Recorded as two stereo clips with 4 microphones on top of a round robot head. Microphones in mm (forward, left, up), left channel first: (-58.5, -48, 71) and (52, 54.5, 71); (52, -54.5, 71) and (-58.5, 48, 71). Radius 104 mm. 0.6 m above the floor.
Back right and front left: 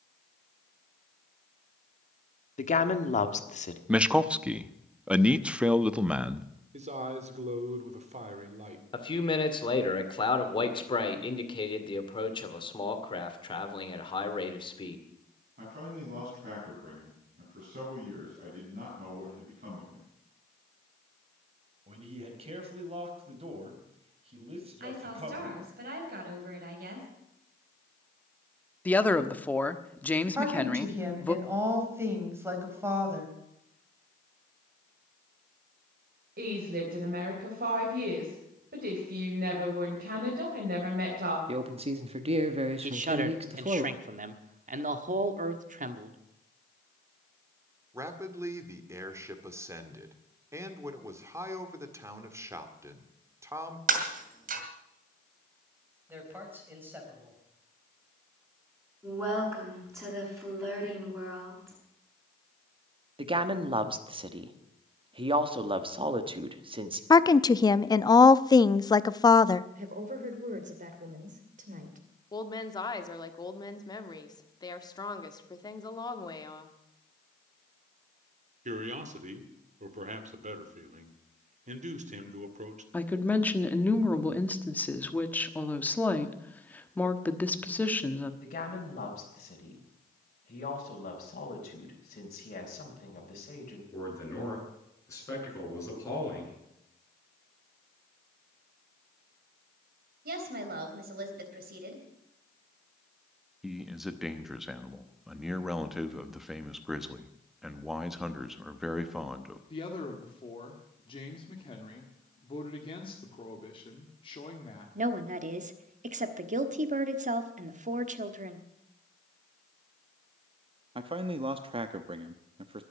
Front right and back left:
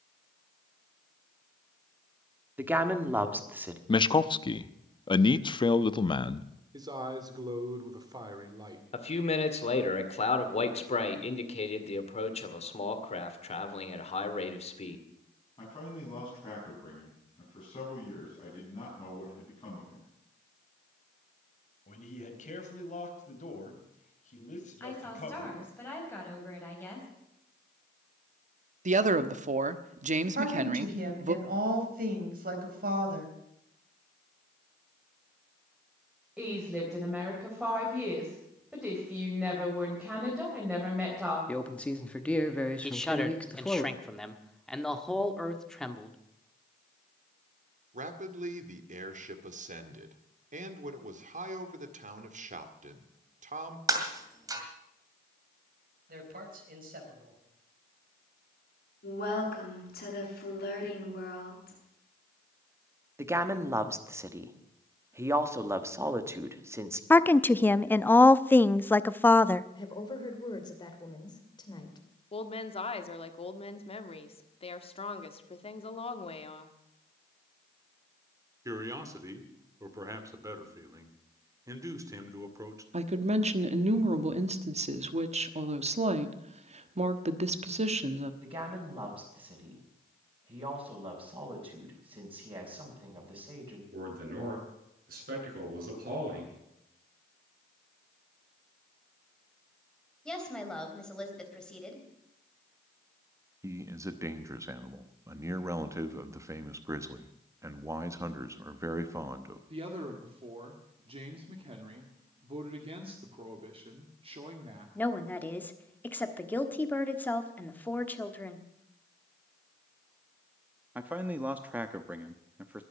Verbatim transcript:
The gamin loves the city. Meshkovsky, a neat, frail little man. His eyes glowed with a fiery light. A few minutes later, a cloud of white spray indicated the approach of a small craft traveling at a high rate of speed. I finally lost track of Raymond, and for several years I did not know what had become of him. When he had carefully locked the door, he lifted I up the saw cover. stars, but I've got over it, I guess. The other of the four, James Talking to McHenry, him in vo- all things like a father. He's lived in America five years. But if you never were in Canada and never met a... The open season for deer varies He from two shuddered weeks to and four shrank weeks. from them, and the whole earth trembled. Rapidly the airship ascended, and when it was high over the town of Shopton, Tom... Their parts inseparable. Welcome to the flirting world. The gamin loves the city. He also loves solitude, since... Hearken to him in all things like a father. I have overheard words of that woman's tonight. Old men's eyes are like old men's memories. They are strongest for things a long way off. Curiosity, or perhaps a better feeling, induced him to approach... I could mention innumerable instances which, although slight, mark the disposition of... The gamin loves the city. He also loves solitude, since he has something of the sage in... Toward the north, the spectacle was appalling. Yes, my love, Miss Elizabeth proceeded. He is a dangerous animal, a near relative of the famous grizzly, and wise hunters are very fond of... The other of the four, James McHenry, voted against the prohibition, showing that... No one, that is, except the guilty bird itself and the four children. I finally lost track of Brigham, and for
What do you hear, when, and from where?
2.6 s a woman speaking: 150° right, 1.5 m
3.9 s a man speaking: 35° right, 0.7 m
6.7 s a man speaking: 75° left, 2.5 m
8.9 s a man speaking: 85° right, 2 m
15.6 s a man speaking: 15° left, 6.5 m
21.9 s a man speaking: 5° right, 3.5 m
24.8 s a woman speaking: 30° left, 4.5 m
28.9 s a man speaking: 145° left, 1.0 m
30.4 s a woman speaking: 115° left, 3.5 m
36.4 s a woman speaking: 50° left, 3.5 m
41.5 s a man speaking: 35° left, 1.1 m
42.8 s a man speaking: 45° left, 1.4 m
47.9 s a man speaking: 110° left, 1.8 m
53.9 s breaking glass: 70° left, 2.5 m
56.1 s a man speaking: 120° left, 4.5 m
59.0 s a woman speaking: 30° right, 7.5 m
63.2 s a woman speaking: 75° left, 1.3 m
67.1 s a woman speaking: 105° right, 0.6 m
69.8 s a woman speaking: 15° left, 2.5 m
72.3 s a woman speaking: 80° right, 1.6 m
78.7 s a man speaking: 70° left, 2.0 m
82.9 s a woman speaking: 150° left, 1.4 m
88.4 s a woman speaking: 170° right, 4 m
93.9 s a man speaking: 155° left, 8.5 m
100.2 s a woman speaking: 40° left, 3.5 m
103.6 s a man speaking: 130° left, 1.0 m
109.7 s a man speaking: straight behind, 1.7 m
115.0 s a woman speaking: 35° left, 1.4 m
121.0 s a man speaking: 65° left, 0.8 m